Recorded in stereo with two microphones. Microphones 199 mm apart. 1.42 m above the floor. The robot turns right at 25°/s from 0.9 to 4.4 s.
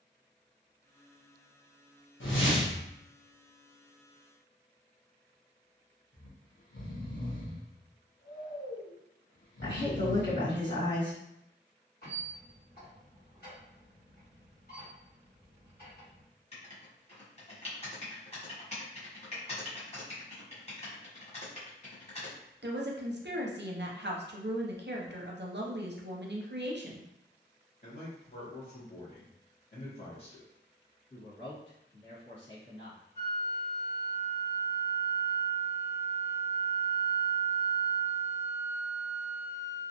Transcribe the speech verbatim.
I hate the look about his eyes. There was a conspiracy in that house to ruin the character of the loveliest woman in creation. And my partner for boarding, and advised it. We were roped, and therefore safe enough.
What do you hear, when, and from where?
2.2 s a whoosh: 75° left (ahead or behind), 0.8 m; by 2.9 s 85° left, 0.8 m
6.1 s snoring: 45° left (ahead or behind), 0.9 m
9.6 s a woman speaking: 65° left (ahead or behind), 1.6 m
12.0 s a squeak: 55° left (ahead or behind), 1.7 m
16.5 s writing: 35° left (ahead or behind), 1.0 m
22.6 s a woman speaking: 60° right (ahead or behind), 0.5 m
27.8 s a man speaking: 55° left (ahead or behind), 1.0 m
31.1 s a man speaking: 65° left (ahead or behind), 1.6 m
33.1 s a flute: 60° left (ahead or behind), 1.6 m